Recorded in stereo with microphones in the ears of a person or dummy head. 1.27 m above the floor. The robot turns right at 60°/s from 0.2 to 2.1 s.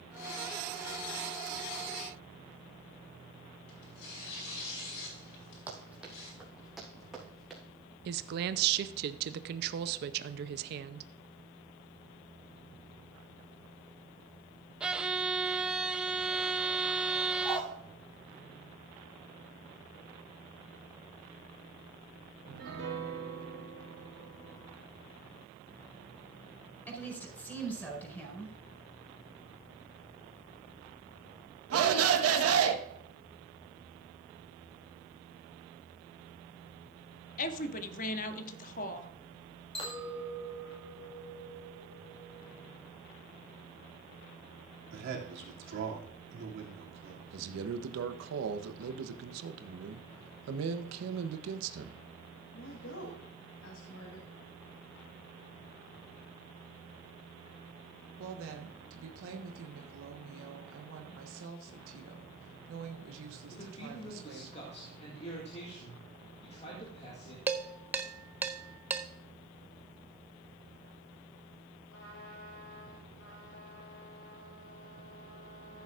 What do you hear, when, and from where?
3.7 s tearing paper: 75° left (ahead or behind), 4 m
5.7 s running footsteps: 10° right (ahead or behind), 3 m; by 7.6 s centre (ahead or behind), 5.5 m
8.1 s a woman speaking: 55° right (ahead or behind), 0.6 m
14.8 s a violin: 5° right (ahead or behind), 0.5 m
17.4 s a dog barking: 20° left (ahead or behind), 3 m
22.4 s a piano: 70° right (ahead or behind), 4.5 m
26.9 s a woman speaking: 10° left (ahead or behind), 5 m
31.7 s a shout: 90° right, 1.4 m
37.4 s a woman speaking: 45° left (ahead or behind), 1.1 m
39.8 s a clink: 30° left (ahead or behind), 1.9 m
44.9 s a man speaking: 70° right (ahead or behind), 2.5 m
47.3 s a man speaking: 75° right (ahead or behind), 1.0 m
52.5 s a woman speaking: 80° left, 1.5 m
58.2 s a woman speaking: 80° right, 1.3 m
63.5 s a man speaking: 35° left (ahead or behind), 2 m
67.5 s dishes clattering: 5° right (ahead or behind), 0.6 m
71.9 s a trumpet: 75° left (ahead or behind), 4 m